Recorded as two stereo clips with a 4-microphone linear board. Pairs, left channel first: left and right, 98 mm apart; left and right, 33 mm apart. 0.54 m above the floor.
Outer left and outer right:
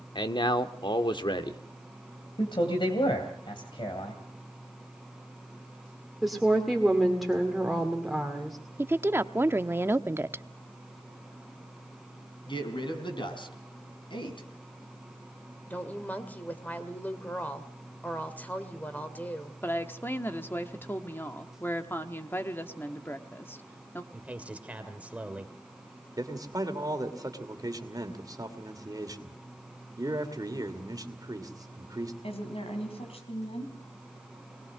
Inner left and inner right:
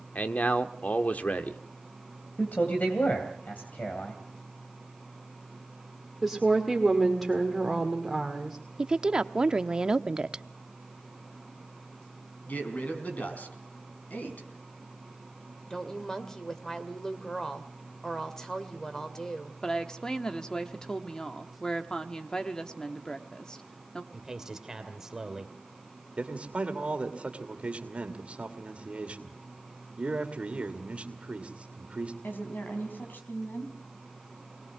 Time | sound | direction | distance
0.1 | a man speaking | 50° left (ahead or behind) | 1.2 m
2.4 | a man speaking | 55° left (ahead or behind) | 2.5 m
6.2 | a woman speaking | centre (ahead or behind) | 1.9 m
8.8 | a woman speaking | 25° right (ahead or behind) | 0.6 m
12.5 | a man speaking | 55° left (ahead or behind) | 4 m
15.7 | a woman speaking | 15° left (ahead or behind) | 2 m
19.6 | a woman speaking | 20° left (ahead or behind) | 1.2 m
24.1 | a man speaking | 15° right (ahead or behind) | 1.8 m
26.2 | a man speaking | 40° right (ahead or behind) | 2.5 m
32.2 | a woman speaking | 80° left | 4 m